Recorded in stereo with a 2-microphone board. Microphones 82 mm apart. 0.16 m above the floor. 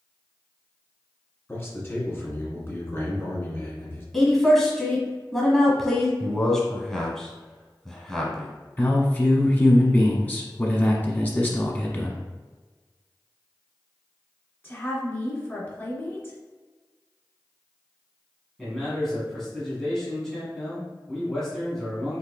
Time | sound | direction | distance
1.5 | a man speaking | 30° left (ahead or behind) | 1.5 m
4.1 | a woman speaking | 5° left (ahead or behind) | 1.4 m
6.2 | a man speaking | 5° left (ahead or behind) | 1.2 m
8.8 | a man speaking | 25° left (ahead or behind) | 1.1 m
14.6 | a woman speaking | 25° left (ahead or behind) | 1.4 m
18.6 | a man speaking | 5° left (ahead or behind) | 1.6 m